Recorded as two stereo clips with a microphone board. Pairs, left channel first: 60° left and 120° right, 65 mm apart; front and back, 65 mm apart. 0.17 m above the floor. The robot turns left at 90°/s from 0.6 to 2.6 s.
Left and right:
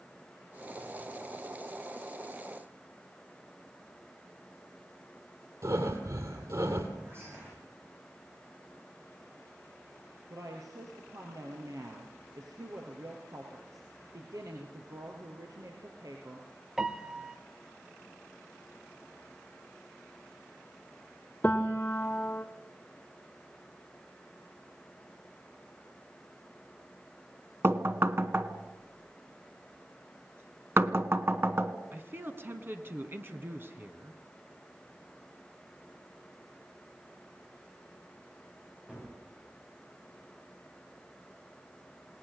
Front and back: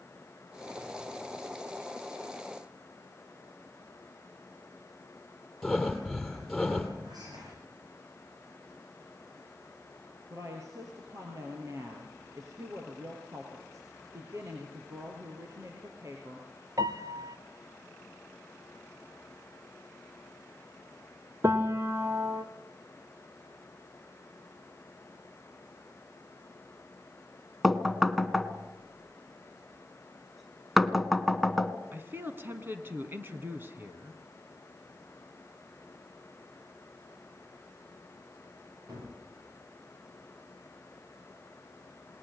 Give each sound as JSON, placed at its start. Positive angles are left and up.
{"t": 5.6, "sound": "breathing", "azimuth_deg": -90, "distance_m": 3.5}
{"t": 7.0, "sound": "whispering", "azimuth_deg": -170, "distance_m": 9.0}
{"t": 10.3, "sound": "a woman speaking", "azimuth_deg": -145, "distance_m": 3.5}
{"t": 16.8, "sound": "a piano", "azimuth_deg": 155, "distance_m": 0.9}
{"t": 21.4, "sound": "a piano", "azimuth_deg": 130, "distance_m": 1.9}
{"t": 27.6, "sound": "knocking", "azimuth_deg": -90, "distance_m": 1.1}
{"t": 31.9, "sound": "a man speaking", "azimuth_deg": -145, "distance_m": 1.7}
{"t": 38.9, "sound": "a gunshot", "azimuth_deg": 160, "distance_m": 9.0}